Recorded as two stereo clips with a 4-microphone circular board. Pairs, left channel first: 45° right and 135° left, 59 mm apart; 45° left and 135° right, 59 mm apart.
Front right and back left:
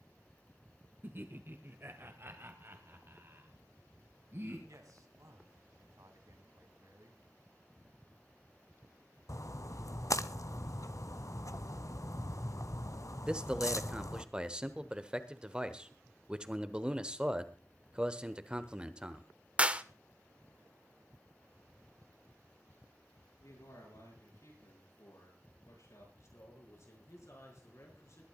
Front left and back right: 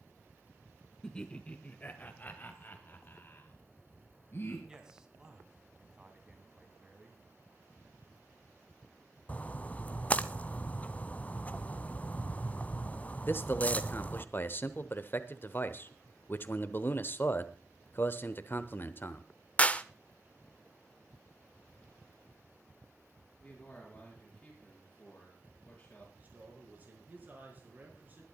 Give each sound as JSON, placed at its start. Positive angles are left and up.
{"t": 1.0, "sound": "laughter", "azimuth_deg": 115, "distance_m": 0.9}
{"t": 4.7, "sound": "a man speaking", "azimuth_deg": 145, "distance_m": 2.5}
{"t": 9.3, "sound": "a splash", "azimuth_deg": -20, "distance_m": 0.6}
{"t": 13.2, "sound": "a man speaking", "azimuth_deg": 70, "distance_m": 1.0}
{"t": 19.6, "sound": "a clap", "azimuth_deg": 85, "distance_m": 0.7}
{"t": 23.4, "sound": "a man speaking", "azimuth_deg": -30, "distance_m": 9.5}
{"t": 26.1, "sound": "a man speaking", "azimuth_deg": -80, "distance_m": 5.5}